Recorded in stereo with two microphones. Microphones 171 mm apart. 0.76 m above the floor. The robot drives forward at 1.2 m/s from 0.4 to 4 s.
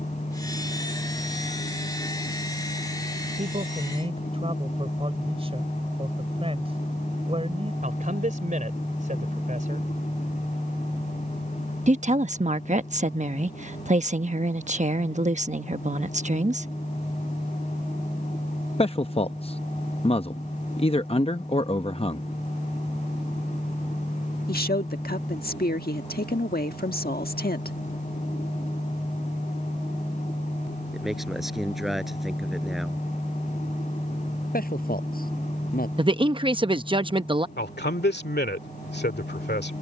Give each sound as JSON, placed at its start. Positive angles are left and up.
{"t": 3.4, "sound": "a man speaking", "side_deg": -40}
{"t": 7.8, "sound": "a man speaking", "side_deg": -50}
{"t": 11.9, "sound": "a woman speaking", "side_deg": -45}
{"t": 18.8, "sound": "a man speaking", "side_deg": 35}
{"t": 24.5, "sound": "a woman speaking", "side_deg": 60}
{"t": 30.9, "sound": "a man speaking", "side_deg": 0}
{"t": 34.5, "sound": "a man speaking", "side_deg": 60}
{"t": 36.0, "sound": "a man speaking", "side_deg": -30}
{"t": 37.6, "sound": "a man speaking", "side_deg": 75}